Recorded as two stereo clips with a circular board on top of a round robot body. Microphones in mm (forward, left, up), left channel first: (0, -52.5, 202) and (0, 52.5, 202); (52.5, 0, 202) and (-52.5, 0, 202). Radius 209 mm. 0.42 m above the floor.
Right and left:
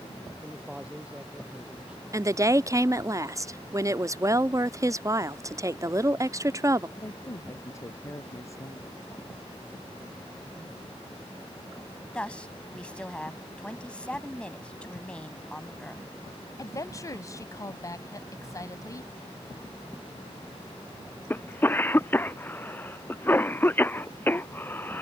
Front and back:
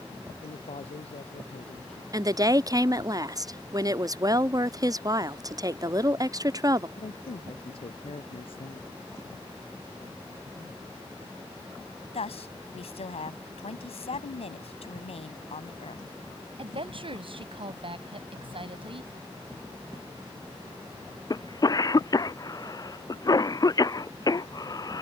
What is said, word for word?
And the day came at last when it was well worth his while to take the little extra trouble Thus, we still have twenty-seven minutes to remain on the Earth. Adventures, she called back excitedly.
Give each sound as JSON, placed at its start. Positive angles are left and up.
{"t": 0.4, "sound": "a man speaking", "azimuth_deg": 10}
{"t": 2.1, "sound": "a woman speaking", "azimuth_deg": 140}
{"t": 7.0, "sound": "a woman speaking", "azimuth_deg": -30}
{"t": 12.1, "sound": "a woman speaking", "azimuth_deg": -10}
{"t": 16.6, "sound": "a woman speaking", "azimuth_deg": -150}
{"t": 21.3, "sound": "a cough", "azimuth_deg": -30}